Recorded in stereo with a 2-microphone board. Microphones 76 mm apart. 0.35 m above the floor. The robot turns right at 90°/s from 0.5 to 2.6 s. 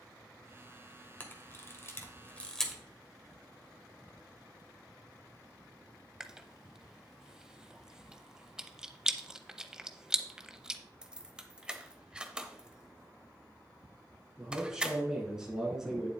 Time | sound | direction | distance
1.2 | a camera shutter | 25° left (ahead or behind) | 1.5 m
6.2 | chewing | 10° right (ahead or behind) | 0.6 m
11.0 | keys jangling | 10° right (ahead or behind) | 1.0 m
14.4 | a man speaking | 10° right (ahead or behind) | 3.5 m